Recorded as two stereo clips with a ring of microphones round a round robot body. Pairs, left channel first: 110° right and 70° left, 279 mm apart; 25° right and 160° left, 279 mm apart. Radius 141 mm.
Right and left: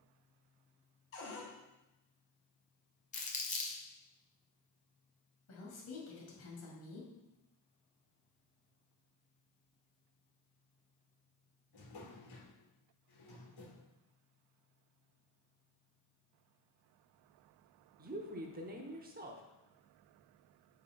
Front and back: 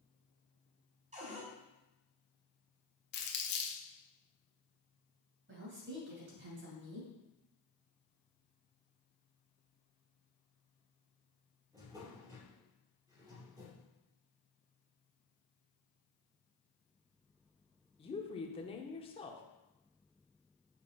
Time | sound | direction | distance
1.1 | a cupboard door | 140° right | 1.9 m
3.1 | crumpling | 55° right | 1.4 m
5.5 | a woman speaking | 150° right | 2.5 m
11.7 | a drawer | 125° right | 3 m
18.0 | a woman speaking | 35° left | 1.0 m